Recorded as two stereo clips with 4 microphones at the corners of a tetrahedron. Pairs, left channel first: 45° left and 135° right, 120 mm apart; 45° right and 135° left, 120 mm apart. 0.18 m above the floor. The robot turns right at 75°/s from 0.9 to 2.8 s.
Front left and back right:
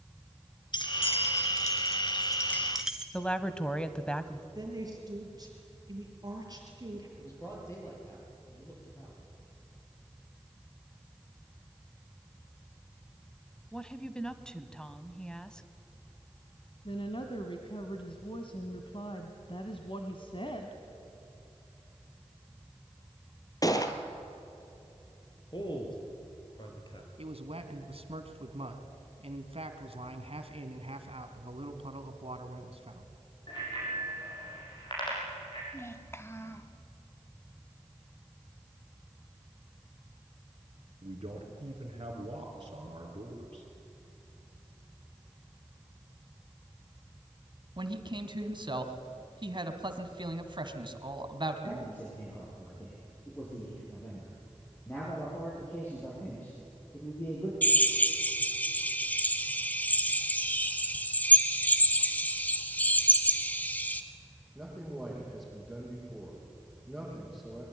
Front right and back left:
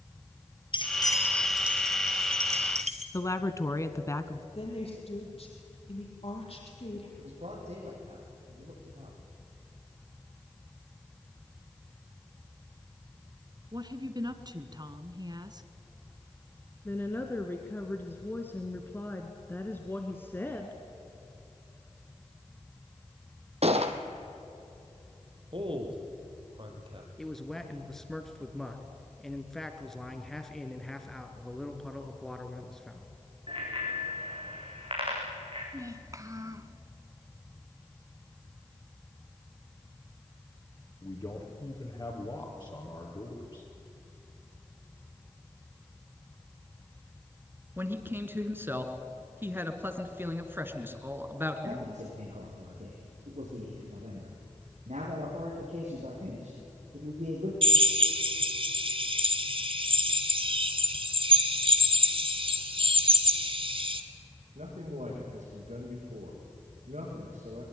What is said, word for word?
The laboratory at the back of Then they stood in the arched gate. It was broad daylight now. They looked up. What have you been up to, Tom? He asked. Then another recovered his voice and replied, That is what he said. Hold, cried the cat. It was wet and besmirched with mud, and in fact was lying half in and half out of a little puddle of water when it was found. We don't even have locks on our doors. When he came to himself, he had a pleasant feeling of freshness all about him. It was finished in November. Now that our fortifications are finished, it would be a good... Nothing like it has been done before. Nothing so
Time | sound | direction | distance
0.7 | keys jangling | 5° right | 2.5 m
3.1 | a woman speaking | 30° right | 1.2 m
4.5 | a woman speaking | 80° right | 6 m
7.2 | a man speaking | 110° left | 8 m
13.7 | a woman speaking | 125° left | 1.3 m
16.9 | a woman speaking | 20° left | 1.5 m
23.6 | a gunshot | 105° left | 1.6 m
25.5 | a man speaking | 95° left | 4.5 m
27.2 | a man speaking | 130° right | 2.5 m
33.5 | a bicycle bell | 95° left | 7 m
35.7 | a child speaking | 100° left | 1.3 m
41.0 | a man speaking | 90° right | 4 m
47.8 | a man speaking | 160° right | 1.9 m
51.6 | a man speaking | 120° left | 6.5 m
57.6 | a drill | 120° left | 1.6 m
64.5 | a man speaking | 135° left | 8.5 m